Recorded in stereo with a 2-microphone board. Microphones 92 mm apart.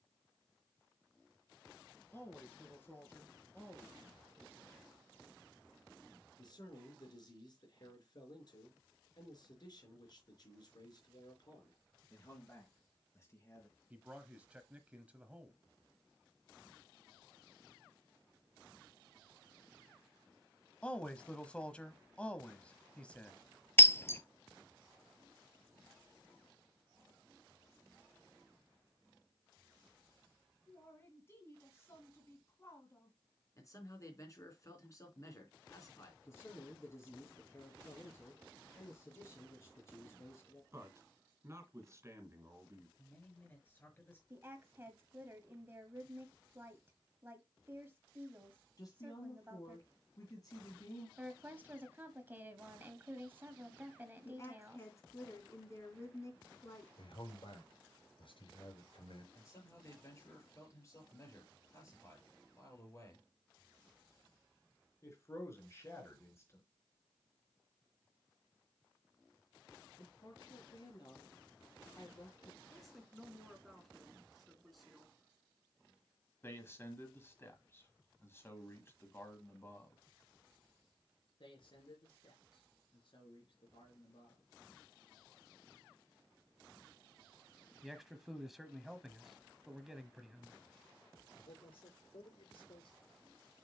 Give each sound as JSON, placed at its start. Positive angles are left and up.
{"t": 2.1, "sound": "a man speaking", "side_deg": 25, "distance_m": 3.0}
{"t": 6.4, "sound": "a man speaking", "side_deg": 50, "distance_m": 4.0}
{"t": 12.1, "sound": "a man speaking", "side_deg": 30, "distance_m": 3.0}
{"t": 13.9, "sound": "a man speaking", "side_deg": -15, "distance_m": 1.0}
{"t": 20.8, "sound": "a man speaking", "side_deg": 15, "distance_m": 1.0}
{"t": 23.8, "sound": "breaking glass", "side_deg": 25, "distance_m": 0.7}
{"t": 30.7, "sound": "a man speaking", "side_deg": 30, "distance_m": 2.0}
{"t": 33.6, "sound": "a man speaking", "side_deg": 35, "distance_m": 3.5}
{"t": 36.2, "sound": "a man speaking", "side_deg": 30, "distance_m": 3.0}
{"t": 40.7, "sound": "a man speaking", "side_deg": -30, "distance_m": 2.0}
{"t": 43.0, "sound": "a man speaking", "side_deg": 20, "distance_m": 4.0}
{"t": 44.3, "sound": "a woman speaking", "side_deg": -25, "distance_m": 1.1}
{"t": 48.8, "sound": "a woman speaking", "side_deg": 45, "distance_m": 2.0}
{"t": 51.2, "sound": "a woman speaking", "side_deg": -20, "distance_m": 1.1}
{"t": 54.2, "sound": "a woman speaking", "side_deg": 35, "distance_m": 2.5}
{"t": 57.0, "sound": "a man speaking", "side_deg": 65, "distance_m": 4.5}
{"t": 59.3, "sound": "a man speaking", "side_deg": 35, "distance_m": 5.0}
{"t": 65.0, "sound": "a man speaking", "side_deg": 30, "distance_m": 4.0}
{"t": 70.0, "sound": "a woman speaking", "side_deg": 50, "distance_m": 3.5}
{"t": 72.7, "sound": "a woman speaking", "side_deg": 0, "distance_m": 2.5}
{"t": 76.4, "sound": "a man speaking", "side_deg": 25, "distance_m": 1.9}
{"t": 81.4, "sound": "a man speaking", "side_deg": 65, "distance_m": 3.0}
{"t": 87.8, "sound": "a man speaking", "side_deg": 0, "distance_m": 1.1}
{"t": 91.3, "sound": "a man speaking", "side_deg": 70, "distance_m": 5.0}